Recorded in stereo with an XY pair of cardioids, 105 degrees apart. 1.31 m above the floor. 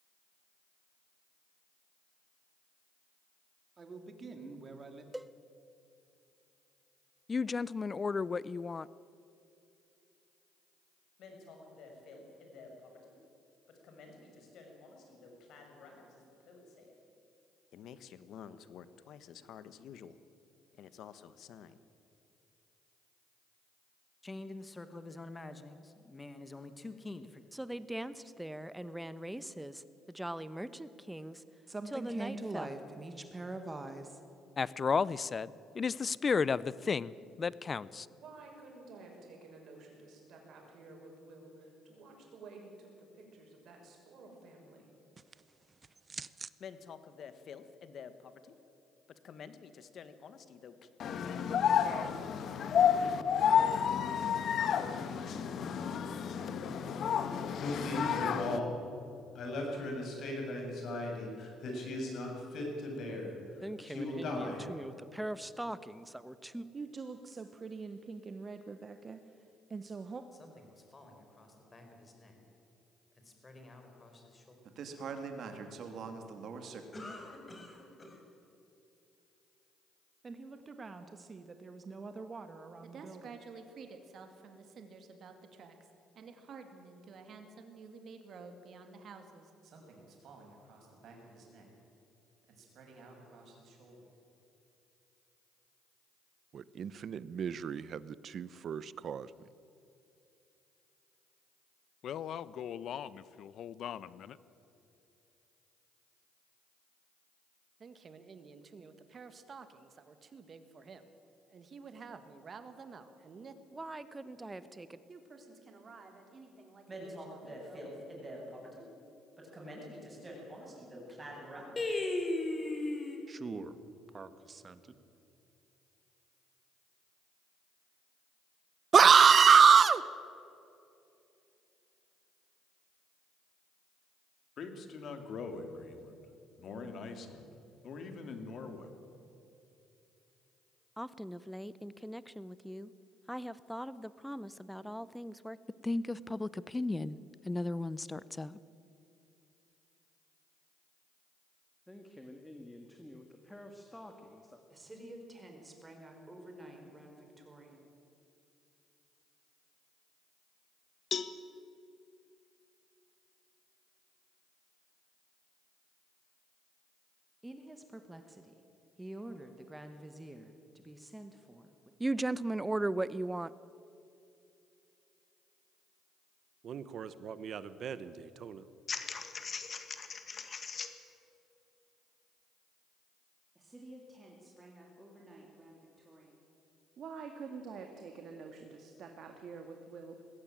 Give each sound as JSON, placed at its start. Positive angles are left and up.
{"t": 3.8, "sound": "a man speaking", "azimuth_deg": -35, "distance_m": 2.5}
{"t": 5.1, "sound": "a cowbell", "azimuth_deg": -5, "distance_m": 0.6}
{"t": 7.3, "sound": "a woman speaking", "azimuth_deg": 25, "distance_m": 0.5}
{"t": 11.2, "sound": "a man speaking", "azimuth_deg": 70, "distance_m": 6.0}
{"t": 17.7, "sound": "a man speaking", "azimuth_deg": 70, "distance_m": 1.1}
{"t": 24.2, "sound": "a man speaking", "azimuth_deg": 15, "distance_m": 1.3}
{"t": 27.5, "sound": "a woman speaking", "azimuth_deg": -10, "distance_m": 0.9}
{"t": 31.7, "sound": "a woman speaking", "azimuth_deg": -25, "distance_m": 1.8}
{"t": 34.6, "sound": "a man speaking", "azimuth_deg": 30, "distance_m": 0.6}
{"t": 38.2, "sound": "a woman speaking", "azimuth_deg": -65, "distance_m": 6.5}
{"t": 45.2, "sound": "tearing paper", "azimuth_deg": -30, "distance_m": 0.6}
{"t": 46.6, "sound": "a man speaking", "azimuth_deg": 55, "distance_m": 1.6}
{"t": 51.0, "sound": "a scream", "azimuth_deg": 55, "distance_m": 1.6}
{"t": 57.6, "sound": "a man speaking", "azimuth_deg": 60, "distance_m": 7.5}
{"t": 63.6, "sound": "a man speaking", "azimuth_deg": -10, "distance_m": 1.0}
{"t": 66.7, "sound": "a woman speaking", "azimuth_deg": -35, "distance_m": 1.1}
{"t": 70.3, "sound": "a man speaking", "azimuth_deg": 25, "distance_m": 5.0}
{"t": 74.7, "sound": "a man speaking", "azimuth_deg": -60, "distance_m": 3.0}
{"t": 76.9, "sound": "a cough", "azimuth_deg": 25, "distance_m": 6.5}
{"t": 80.2, "sound": "a woman speaking", "azimuth_deg": -35, "distance_m": 1.4}
{"t": 82.8, "sound": "a woman speaking", "azimuth_deg": -55, "distance_m": 2.5}
{"t": 89.6, "sound": "a man speaking", "azimuth_deg": -65, "distance_m": 6.5}
{"t": 96.5, "sound": "a man speaking", "azimuth_deg": -55, "distance_m": 0.7}
{"t": 102.0, "sound": "a man speaking", "azimuth_deg": 60, "distance_m": 0.8}
{"t": 107.8, "sound": "a man speaking", "azimuth_deg": -45, "distance_m": 1.9}
{"t": 113.7, "sound": "a woman speaking", "azimuth_deg": -20, "distance_m": 1.2}
{"t": 115.1, "sound": "a woman speaking", "azimuth_deg": -40, "distance_m": 4.0}
{"t": 116.9, "sound": "a man speaking", "azimuth_deg": -25, "distance_m": 8.5}
{"t": 121.8, "sound": "singing", "azimuth_deg": 25, "distance_m": 4.0}
{"t": 123.3, "sound": "a man speaking", "azimuth_deg": -35, "distance_m": 1.4}
{"t": 128.9, "sound": "a scream", "azimuth_deg": -45, "distance_m": 1.0}
{"t": 134.6, "sound": "a man speaking", "azimuth_deg": 55, "distance_m": 3.0}
{"t": 141.0, "sound": "a woman speaking", "azimuth_deg": 0, "distance_m": 0.7}
{"t": 145.7, "sound": "a woman speaking", "azimuth_deg": 10, "distance_m": 0.7}
{"t": 151.9, "sound": "a man speaking", "azimuth_deg": 5, "distance_m": 1.9}
{"t": 154.7, "sound": "a woman speaking", "azimuth_deg": -20, "distance_m": 5.0}
{"t": 161.1, "sound": "a cowbell", "azimuth_deg": 45, "distance_m": 1.2}
{"t": 167.4, "sound": "a woman speaking", "azimuth_deg": -15, "distance_m": 1.6}
{"t": 172.0, "sound": "a woman speaking", "azimuth_deg": -15, "distance_m": 0.6}
{"t": 176.6, "sound": "a man speaking", "azimuth_deg": -55, "distance_m": 1.0}
{"t": 178.9, "sound": "scissors", "azimuth_deg": 35, "distance_m": 1.8}
{"t": 183.6, "sound": "a woman speaking", "azimuth_deg": -15, "distance_m": 3.5}
{"t": 187.0, "sound": "a woman speaking", "azimuth_deg": -60, "distance_m": 1.9}